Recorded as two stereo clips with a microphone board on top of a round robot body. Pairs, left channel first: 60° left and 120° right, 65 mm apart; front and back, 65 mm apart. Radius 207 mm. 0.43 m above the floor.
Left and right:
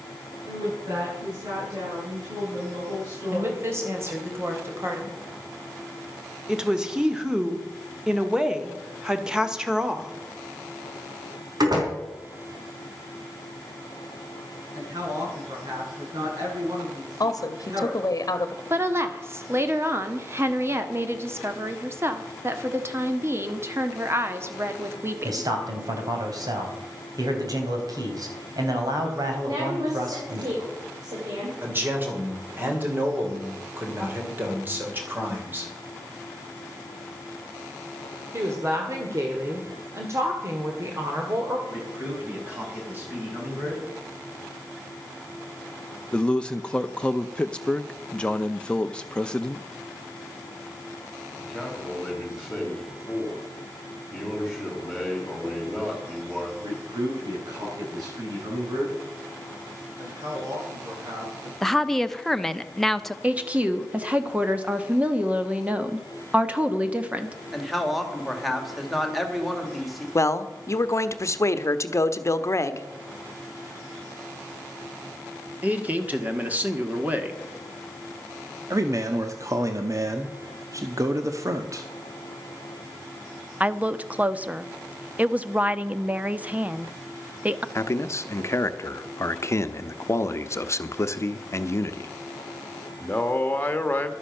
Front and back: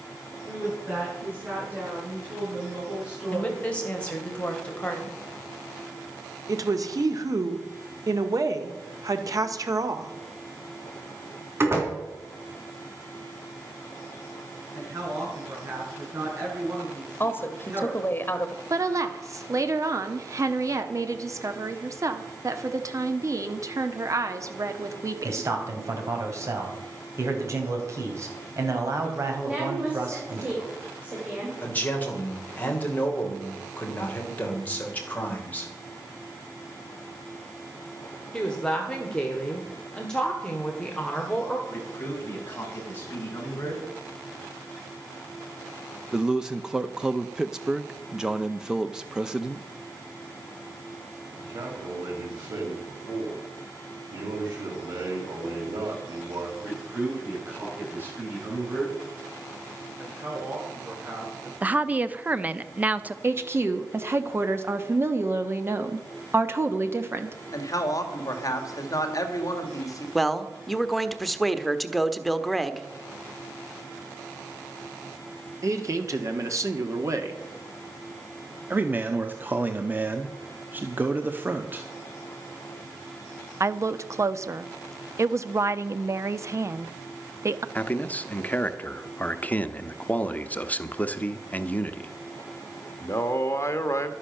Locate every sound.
0.5 s a woman speaking: 125° right, 8 m; by 3.7 s 100° right, 5.5 m
3.3 s a woman speaking: 70° right, 3.5 m
6.5 s a woman speaking: 160° left, 1.7 m
11.6 s a door slam: 130° right, 3.5 m
14.7 s a man speaking: 135° right, 9 m
17.2 s a woman speaking: 50° left, 1.2 m
18.7 s a woman speaking: 160° right, 1.4 m
25.2 s a man speaking: 140° right, 3.5 m
29.4 s a woman speaking: 115° right, 3.5 m
31.6 s a man speaking: 65° right, 3.5 m
38.3 s a woman speaking: 80° right, 1.9 m
41.7 s a man speaking: 60° right, 5 m
46.1 s a man speaking: 115° left, 0.8 m
51.4 s a man speaking: 160° left, 3.5 m
56.6 s a man speaking: 120° right, 8 m
60.0 s a man speaking: 125° right, 8.5 m
61.6 s a woman speaking: 140° left, 0.9 m
63.2 s a woman speaking: 175° right, 1.5 m
67.5 s a man speaking: 30° right, 2 m
70.2 s a man speaking: 90° left, 1.1 m
75.6 s a man speaking: straight behind, 1.9 m
78.7 s a man speaking: 125° right, 1.1 m
83.6 s a woman speaking: straight behind, 0.9 m
87.8 s a man speaking: 55° left, 1.1 m
93.0 s a man speaking: 10° left, 1.6 m